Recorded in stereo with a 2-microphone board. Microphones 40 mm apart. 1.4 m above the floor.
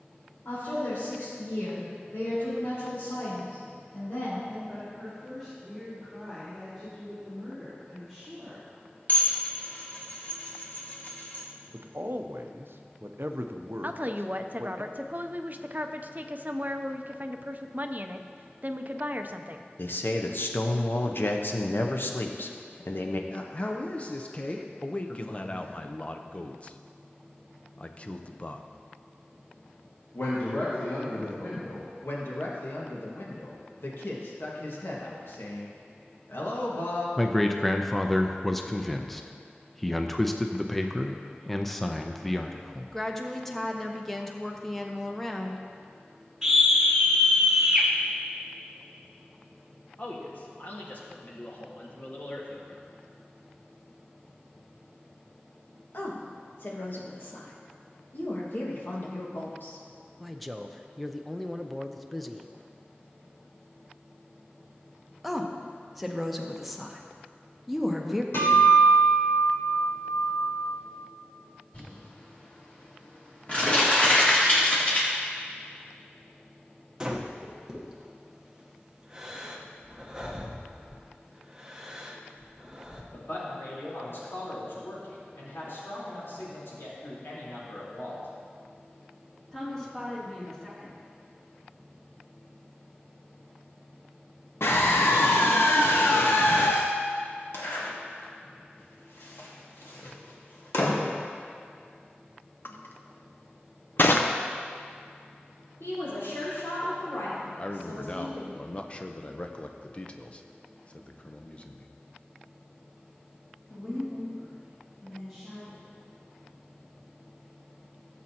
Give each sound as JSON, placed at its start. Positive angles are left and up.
{"t": 0.5, "sound": "a woman speaking", "side_deg": 85, "distance_m": 4.0}
{"t": 4.7, "sound": "a woman speaking", "side_deg": 10, "distance_m": 3.5}
{"t": 9.1, "sound": "dishes clattering", "side_deg": 45, "distance_m": 1.7}
{"t": 11.7, "sound": "a man speaking", "side_deg": -70, "distance_m": 0.6}
{"t": 13.8, "sound": "a woman speaking", "side_deg": -45, "distance_m": 0.6}
{"t": 19.8, "sound": "a man speaking", "side_deg": 60, "distance_m": 0.8}
{"t": 23.3, "sound": "a man speaking", "side_deg": 30, "distance_m": 0.6}
{"t": 24.8, "sound": "a man speaking", "side_deg": 30, "distance_m": 0.6}
{"t": 30.1, "sound": "a man speaking", "side_deg": 70, "distance_m": 1.9}
{"t": 32.0, "sound": "a man speaking", "side_deg": 65, "distance_m": 1.6}
{"t": 37.2, "sound": "a man speaking", "side_deg": 0, "distance_m": 0.5}
{"t": 42.9, "sound": "a woman speaking", "side_deg": 5, "distance_m": 1.0}
{"t": 46.4, "sound": "a scream", "side_deg": -5, "distance_m": 1.1}
{"t": 50.0, "sound": "a man speaking", "side_deg": 45, "distance_m": 1.7}
{"t": 55.9, "sound": "a woman speaking", "side_deg": 60, "distance_m": 1.7}
{"t": 60.2, "sound": "a man speaking", "side_deg": 0, "distance_m": 0.5}
{"t": 65.2, "sound": "a woman speaking", "side_deg": -5, "distance_m": 1.0}
{"t": 68.3, "sound": "a guitar", "side_deg": 70, "distance_m": 4.0}
{"t": 71.7, "sound": "crumpling", "side_deg": 30, "distance_m": 3.0}
{"t": 77.0, "sound": "breathing", "side_deg": -15, "distance_m": 1.0}
{"t": 83.1, "sound": "a man speaking", "side_deg": 65, "distance_m": 3.5}
{"t": 89.5, "sound": "a woman speaking", "side_deg": 15, "distance_m": 3.0}
{"t": 94.6, "sound": "a scream", "side_deg": 80, "distance_m": 0.8}
{"t": 97.5, "sound": "a zipper", "side_deg": 75, "distance_m": 1.7}
{"t": 102.7, "sound": "crushing", "side_deg": 60, "distance_m": 0.7}
{"t": 105.8, "sound": "a woman speaking", "side_deg": 85, "distance_m": 4.0}
{"t": 107.6, "sound": "a man speaking", "side_deg": 30, "distance_m": 0.7}
{"t": 113.7, "sound": "a woman speaking", "side_deg": 10, "distance_m": 2.5}